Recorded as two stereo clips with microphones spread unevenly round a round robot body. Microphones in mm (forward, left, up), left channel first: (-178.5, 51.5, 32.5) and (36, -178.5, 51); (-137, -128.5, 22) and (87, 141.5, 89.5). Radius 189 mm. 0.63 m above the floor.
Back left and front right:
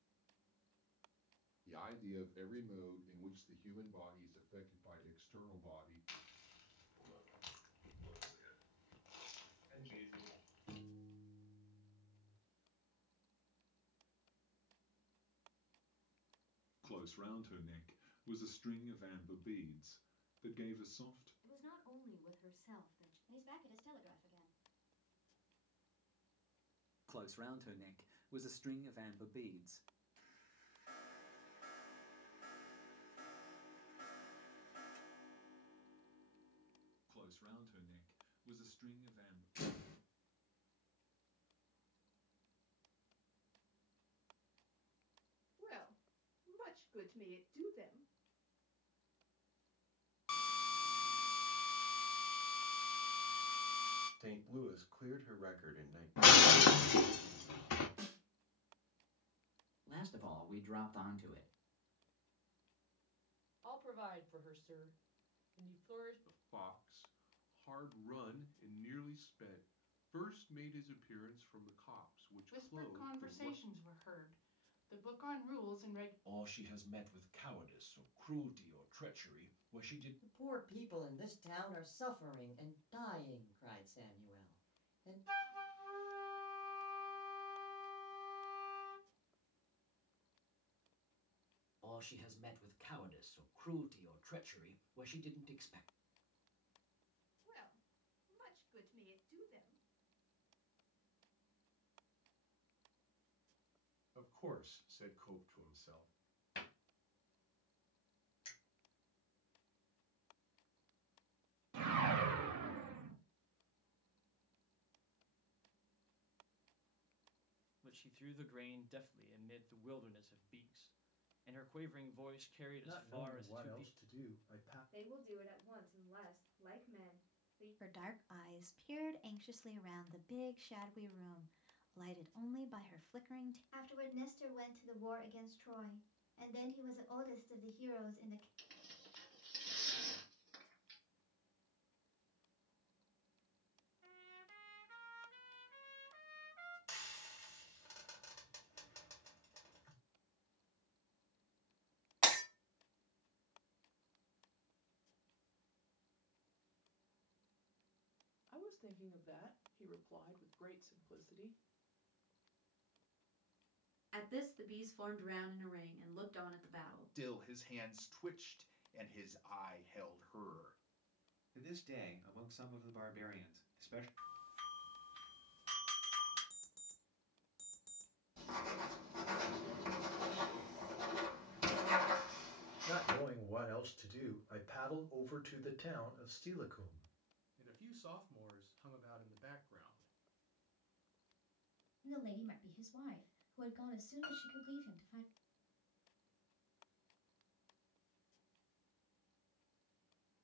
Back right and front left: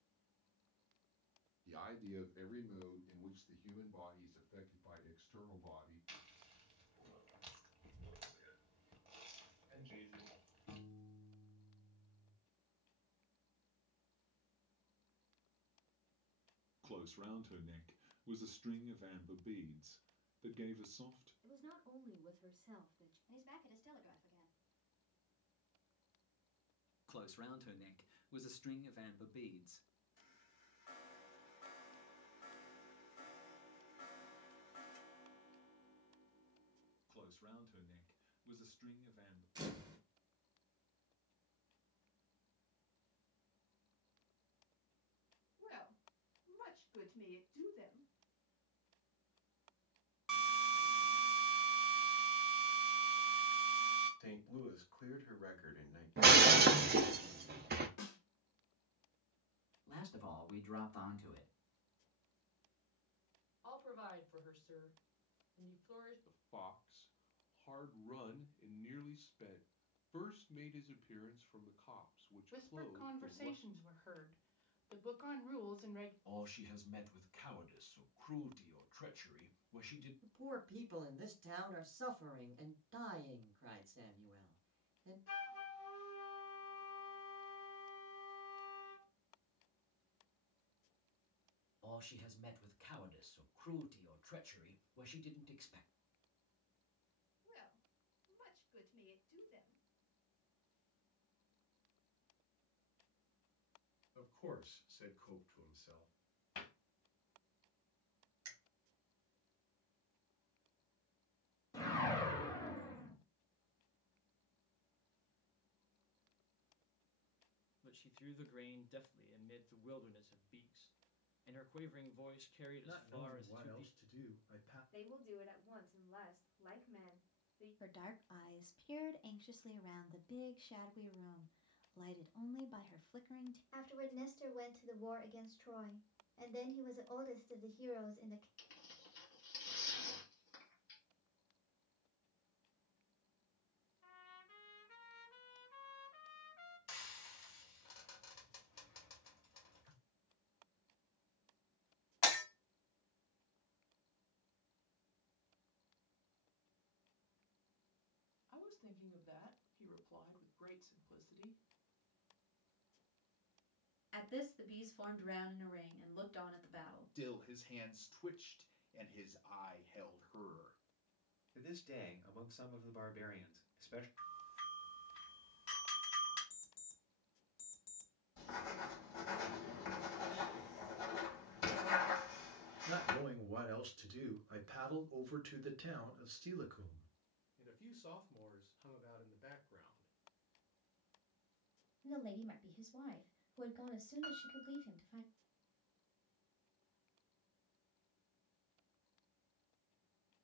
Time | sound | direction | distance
1.7 | a man speaking | 55° left | 0.7 m
6.1 | chewing | 115° left | 0.6 m
10.7 | a piano | 100° right | 3 m
16.8 | a man speaking | 130° left | 0.6 m
21.4 | a woman speaking | 135° left | 1.2 m
23.3 | a woman speaking | 95° right | 3 m
27.1 | a man speaking | 130° right | 0.8 m
30.2 | a chime | 115° right | 2.0 m
37.1 | a man speaking | 85° right | 1.2 m
39.5 | a camera shutter | 140° left | 0.9 m
45.6 | a woman speaking | 125° right | 2 m
50.3 | a drill | 145° left | 1.0 m
54.2 | a man speaking | 120° right | 2.5 m
56.2 | breaking glass | 120° left | 0.6 m
58.0 | a snare drum | 130° right | 1.9 m
59.9 | a man speaking | 120° right | 2.0 m
63.6 | a woman speaking | 105° right | 3 m
66.3 | a man speaking | 170° left | 0.8 m
72.5 | a woman speaking | 150° left | 1.4 m
76.2 | a man speaking | 115° right | 3 m
80.2 | a man speaking | 80° left | 1.1 m
85.3 | a flute | 105° right | 3 m
91.8 | a man speaking | 145° right | 2 m
97.4 | a woman speaking | 105° right | 2.5 m
104.2 | a man speaking | 115° right | 3 m
106.5 | a cupboard door | 170° right | 1.5 m
108.5 | a finger snap | 75° left | 0.9 m
111.7 | a whoosh | 60° right | 0.7 m
117.8 | a man speaking | 140° right | 0.9 m
122.8 | a man speaking | 150° right | 0.8 m
124.9 | a woman speaking | 110° right | 1.5 m
127.8 | a woman speaking | 140° right | 0.7 m
133.7 | a woman speaking | 160° left | 1.4 m
138.6 | tearing paper | 100° right | 3 m
144.0 | a trumpet | 100° right | 1.6 m
146.9 | frying | 145° right | 1.8 m
152.2 | breaking glass | 115° right | 3 m
158.5 | a woman speaking | 145° right | 1.5 m
164.1 | a woman speaking | 85° right | 1.6 m
167.2 | a man speaking | 145° right | 0.8 m
171.6 | a man speaking | 95° right | 1.3 m
174.2 | a doorbell | 115° right | 2.5 m
176.5 | an alarm clock | 140° right | 1.0 m
178.4 | writing | 110° right | 3 m
182.9 | a man speaking | 65° left | 1.0 m
187.6 | a man speaking | 80° right | 0.9 m
192.0 | a woman speaking | 155° left | 1.5 m
194.2 | a piano | 140° right | 1.8 m